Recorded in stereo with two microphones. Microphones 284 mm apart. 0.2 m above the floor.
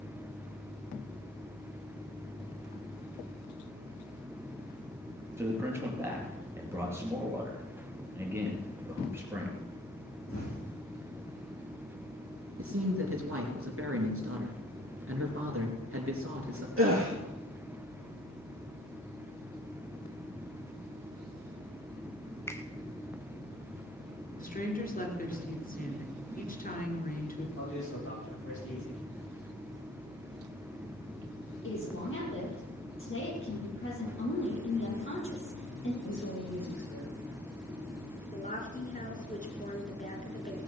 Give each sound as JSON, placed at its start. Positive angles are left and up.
{"t": 5.4, "sound": "a man speaking", "side_deg": -10, "distance_m": 4.5}
{"t": 10.3, "sound": "an explosion", "side_deg": 70, "distance_m": 6.5}
{"t": 12.6, "sound": "a man speaking", "side_deg": -50, "distance_m": 3.5}
{"t": 16.8, "sound": "a gasp", "side_deg": -50, "distance_m": 3.5}
{"t": 22.5, "sound": "a finger snap", "side_deg": 10, "distance_m": 1.3}
{"t": 24.4, "sound": "a woman speaking", "side_deg": 30, "distance_m": 3.0}
{"t": 27.6, "sound": "a man speaking", "side_deg": 50, "distance_m": 8.0}
{"t": 31.6, "sound": "a woman speaking", "side_deg": 45, "distance_m": 5.5}
{"t": 36.0, "sound": "a man speaking", "side_deg": 60, "distance_m": 10.0}
{"t": 38.3, "sound": "a woman speaking", "side_deg": 25, "distance_m": 3.0}